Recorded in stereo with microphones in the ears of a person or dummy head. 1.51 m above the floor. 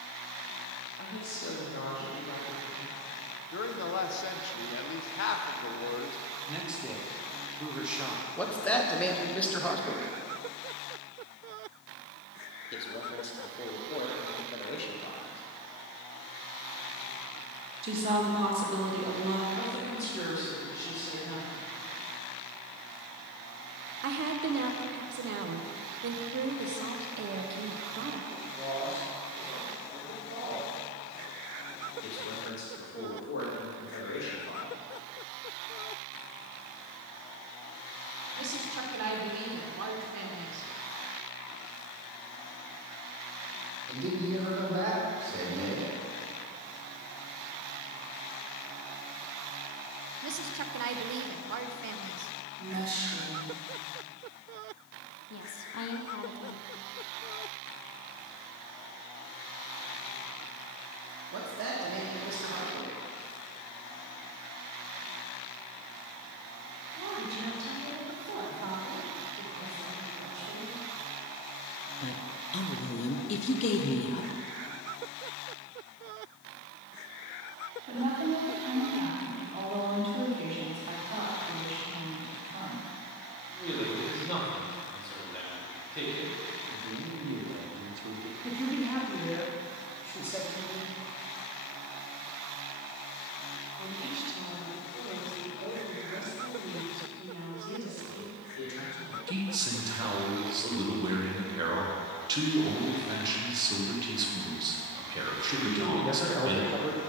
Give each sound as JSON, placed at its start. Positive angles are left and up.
{"t": 1.0, "sound": "a woman speaking", "side_deg": 55, "distance_m": 0.9}
{"t": 3.5, "sound": "a man speaking", "side_deg": 70, "distance_m": 0.6}
{"t": 6.5, "sound": "a man speaking", "side_deg": -5, "distance_m": 0.8}
{"t": 8.4, "sound": "a man speaking", "side_deg": 10, "distance_m": 0.9}
{"t": 12.7, "sound": "a man speaking", "side_deg": 35, "distance_m": 1.0}
{"t": 17.8, "sound": "a woman speaking", "side_deg": -30, "distance_m": 1.4}
{"t": 19.6, "sound": "a woman speaking", "side_deg": 20, "distance_m": 2.5}
{"t": 24.0, "sound": "a woman speaking", "side_deg": -55, "distance_m": 0.6}
{"t": 28.3, "sound": "a man speaking", "side_deg": -35, "distance_m": 1.8}
{"t": 32.0, "sound": "a man speaking", "side_deg": 70, "distance_m": 1.9}
{"t": 38.4, "sound": "a woman speaking", "side_deg": -85, "distance_m": 1.1}
{"t": 43.9, "sound": "a man speaking", "side_deg": -40, "distance_m": 2.5}
{"t": 50.2, "sound": "a woman speaking", "side_deg": -65, "distance_m": 0.5}
{"t": 52.6, "sound": "a woman speaking", "side_deg": -50, "distance_m": 1.3}
{"t": 55.3, "sound": "a woman speaking", "side_deg": 85, "distance_m": 0.6}
{"t": 61.3, "sound": "a man speaking", "side_deg": -60, "distance_m": 1.0}
{"t": 66.9, "sound": "a woman speaking", "side_deg": -55, "distance_m": 1.3}
{"t": 72.0, "sound": "a woman speaking", "side_deg": 40, "distance_m": 0.6}
{"t": 77.9, "sound": "a woman speaking", "side_deg": -30, "distance_m": 1.5}
{"t": 83.5, "sound": "a man speaking", "side_deg": 10, "distance_m": 2.0}
{"t": 86.7, "sound": "a man speaking", "side_deg": -75, "distance_m": 1.0}
{"t": 88.4, "sound": "a man speaking", "side_deg": 10, "distance_m": 0.7}
{"t": 93.8, "sound": "a woman speaking", "side_deg": -45, "distance_m": 1.8}
{"t": 97.6, "sound": "a man speaking", "side_deg": 75, "distance_m": 2.0}
{"t": 99.3, "sound": "a man speaking", "side_deg": -20, "distance_m": 1.1}
{"t": 105.6, "sound": "a man speaking", "side_deg": 15, "distance_m": 1.4}